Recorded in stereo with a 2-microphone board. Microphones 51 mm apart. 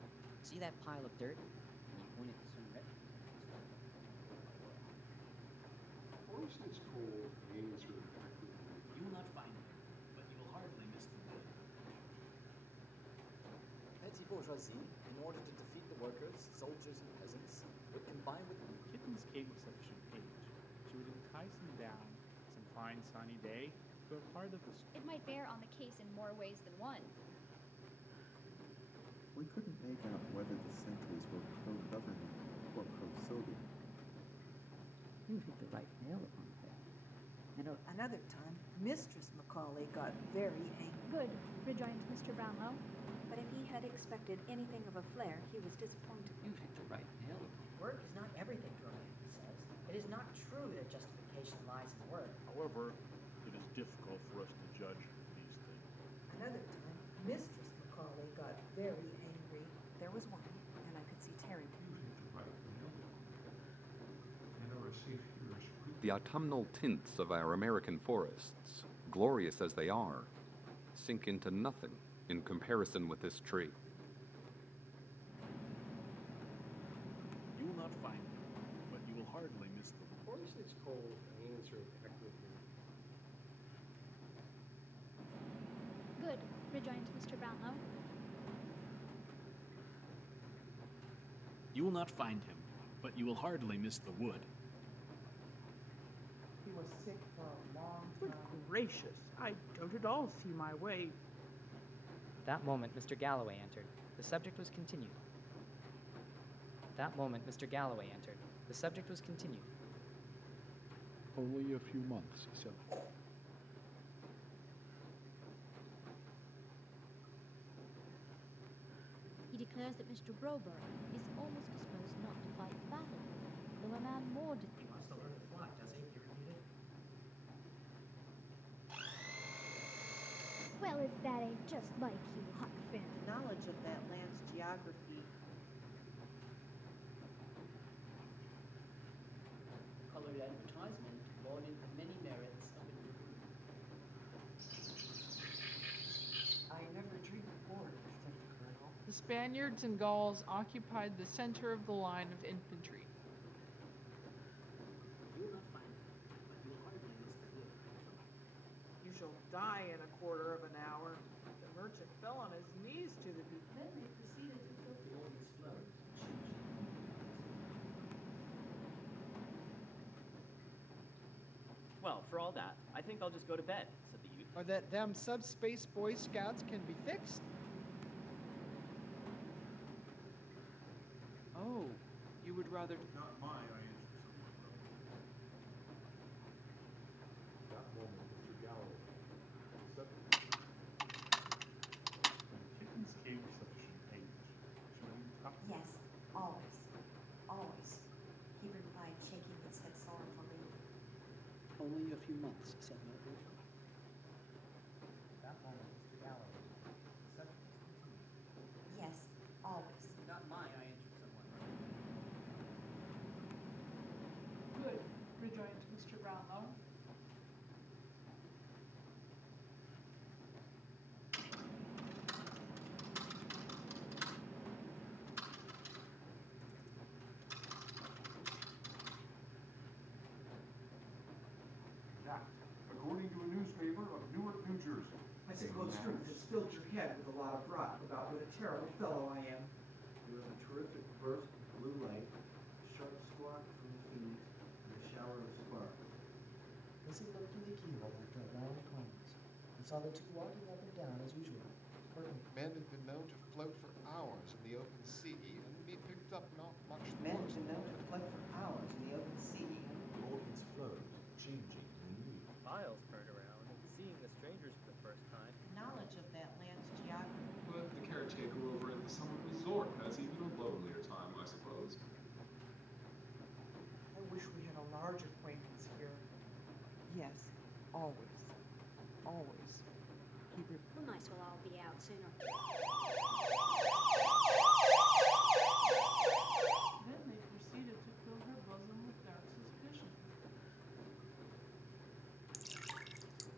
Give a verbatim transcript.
See that pile of dirt when you point it to swim rip? It's full of robotic oil. Orson's coal answer accurately. You will not find it, but you will hardly miss the wood. Petit bourgeoisie, in order to defeat the workers, soldiers, and peasants, would combine with them. Kitten's gait of sufficient age. She would entice them down, some fine sunny day, to a part of the school. It might bear on the case in more ways than one. We couldn't make out whether the sentries were pro-government or pro-Soviet. You hit the right nail upon the head. And another time, Mistress Macaulay got very angry. Good, rejoined Mister Brownlow. But if he had expected anything of a flare, he was disappointed. You hit the right nail upon it. Work is not everything to a man, he says. It is not true that justification lies in work. However, it is difficult for us to judge these things. Another time, Mistress Macaulay got very angry. There was one, and I could see Terry. You hit the right nail upon the head. And our safe here is pretty. The autumnal tints of our American forests, glorious as they are, sink into nothing in comparison with this tree. You will not find it, but you will hardly miss the wood. Orson's coal answered accurately. Good, rejoined Mister Brownlow. You will not find him, but you will hardly miss the wood. He was sick for a long time. Good gracious, I don't at all see my way. At that moment, Mister Galloway entered. The subject was continued. At that moment, Mister Galloway entered. The subject was continued. Only a few months, said. He declares that Mister Browborough is almost disposed not to fight the battle, though a man more... De- he wants to learn to fly, does he? He repeated. Well, if that ain't just like you, Huck Finn. The knowledge of that land's geography. The colored advertisement lauded the many merits of a new room. I never drink port, said the colonel. The Spaniards and Gauls occupied the center of the line of infantry. You will not find him, but you will hardly miss the wood. You shall die in a quarter of an hour. The merchant fell on his knees to the beach. Then they proceeded to fill the audience flurries with cheap champagne and dessert. Well, for all that, I think I'll just go to bed, said the youth. Or that them subspace Boy Scouts can be fixed? Oh, you would rather... Not mine, I answered somewhat roughly. That moment, Mister Galloway entered. The subject... When Kittens came to sufficient age, she would entice... Yes, always. Always, he replied, shaking his head sorrowfully. Only a few months, said Mildred. At that moment, Mister Galloway entered. The subject was continued. Yes, always. Not mine, I answered somewhat roughly. Good, rejoined Mister Brownlow. That, according to a newspaper of Newark, New Jersey. I suppose truth has filled your head with a lot of rot about what a terrible fellow I am. There was a terrific burst of blue light, a sharp squawk from the phoenix, and a shower of sparks. Lizzie looked through the keyhole after a long pause, and saw the two walking up and down as usual. Perkins. Men have been known to float for hours in the open sea and be picked up not much the Men worse. Men have been known to float for hours in the open sea and... The audience flowed, changing and renewed. Files turned around, and seeing the strangers for the first time... The knowledge of that land's geography. But the caretaker over at the summer resort has even a lonelier time, I suppose. I wish we had a large acquaintance here. Yes, always. Always. He re- The mice will all be out sooner. Then they proceeded to fill her bosom with dark suspicions.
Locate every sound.
0.4 s a man speaking: 5° right (ahead or behind), 0.5 m; by 4.8 s 15° left (ahead or behind), 2.5 m
6.3 s a man speaking: 50° right (ahead or behind), 8.5 m
8.9 s a man speaking: 60° right (ahead or behind), 4.5 m
13.9 s a man speaking: 65° left (ahead or behind), 1.6 m
18.7 s a man speaking: centre (ahead or behind), 0.8 m
24.9 s a woman speaking: 20° left (ahead or behind), 1.1 m
29.4 s a man speaking: 75° left (ahead or behind), 1.2 m
35.3 s a man speaking: 55° right (ahead or behind), 1.0 m
37.9 s a woman speaking: 55° left (ahead or behind), 1.4 m
41.1 s a woman speaking: 55° right (ahead or behind), 0.6 m
43.3 s a woman speaking: 35° right (ahead or behind), 1.8 m
46.4 s a man speaking: 15° right (ahead or behind), 2.5 m
47.8 s a man speaking: 25° right (ahead or behind), 3.5 m
52.5 s a man speaking: 50° left (ahead or behind), 1.3 m
56.3 s a woman speaking: 60° left (ahead or behind), 3 m
59.9 s a woman speaking: 45° left (ahead or behind), 1.2 m
61.8 s a man speaking: 65° right (ahead or behind), 7.5 m
66.0 s a man speaking: 25° right (ahead or behind), 0.5 m
77.6 s a man speaking: 50° left (ahead or behind), 0.7 m
80.3 s a man speaking: 30° right (ahead or behind), 3 m
86.2 s a woman speaking: centre (ahead or behind), 1.4 m
91.7 s a man speaking: 5° right (ahead or behind), 0.8 m
96.7 s a woman speaking: 70° right (ahead or behind), 3 m
98.2 s a woman speaking: 50° left (ahead or behind), 0.8 m
102.4 s a man speaking: 20° left (ahead or behind), 0.6 m
106.9 s a man speaking: centre (ahead or behind), 1.1 m
111.4 s a man speaking: 30° right (ahead or behind), 0.6 m
112.9 s a whoosh: 60° right (ahead or behind), 6 m
119.5 s a woman speaking: 10° right (ahead or behind), 0.7 m
124.8 s a man speaking: 35° right (ahead or behind), 7 m
128.9 s a blender: 35° right (ahead or behind), 3.5 m
130.8 s a woman speaking: 10° left (ahead or behind), 0.6 m
133.1 s a woman speaking: 60° left (ahead or behind), 1.9 m
140.0 s a woman speaking: 30° right (ahead or behind), 5.5 m
144.6 s a bird: 50° right (ahead or behind), 4.5 m
146.7 s a woman speaking: 85° right, 5 m
149.1 s a woman speaking: 25° right (ahead or behind), 0.7 m
155.3 s a man speaking: 55° left (ahead or behind), 2.5 m
159.0 s a woman speaking: 55° left (ahead or behind), 2 m
163.7 s a woman speaking: 60° right (ahead or behind), 7 m
165.0 s a man speaking: 35° right (ahead or behind), 9 m
172.0 s a man speaking: 30° left (ahead or behind), 1.2 m
174.6 s a woman speaking: 15° left (ahead or behind), 0.7 m
181.5 s a woman speaking: 5° right (ahead or behind), 1.1 m
183.1 s a man speaking: 80° right, 7.5 m
187.6 s a man speaking: 45° right (ahead or behind), 3.5 m
190.3 s typing on a keyboard: centre (ahead or behind), 0.8 m
192.5 s a man speaking: 50° right (ahead or behind), 4.5 m
195.6 s a woman speaking: 45° right (ahead or behind), 6.5 m
201.8 s a man speaking: centre (ahead or behind), 1.7 m
205.3 s a man speaking: 50° left (ahead or behind), 5 m
208.9 s a woman speaking: 70° right (ahead or behind), 5.5 m
210.3 s a man speaking: 25° right (ahead or behind), 5.5 m
214.7 s a woman speaking: 85° right, 6 m
221.3 s typing on a keyboard: 55° right (ahead or behind), 9.5 m
232.1 s a man speaking: 55° right (ahead or behind), 5.5 m
235.5 s a man speaking: 30° right (ahead or behind), 10 m
240.2 s a man speaking: 75° right (ahead or behind), 8.5 m
247.1 s a man speaking: 5° right (ahead or behind), 5.5 m
252.5 s a man speaking: 15° left (ahead or behind), 1.8 m
257.2 s a man speaking: 35° right (ahead or behind), 5.5 m
260.1 s a man speaking: 65° right (ahead or behind), 3 m
262.6 s a man speaking: 45° right (ahead or behind), 0.9 m
265.6 s a woman speaking: 15° left (ahead or behind), 6 m
267.7 s a man speaking: 5° left (ahead or behind), 9.5 m
274.1 s a woman speaking: 70° right (ahead or behind), 5 m
277.1 s a woman speaking: 30° left (ahead or behind), 0.8 m
280.9 s a woman speaking: 5° right (ahead or behind), 2.5 m
282.4 s a siren: 30° left (ahead or behind), 3 m; by 286.9 s 10° right (ahead or behind), 4 m
287.0 s a woman speaking: 55° right (ahead or behind), 6 m
292.5 s dripping: 5° left (ahead or behind), 0.9 m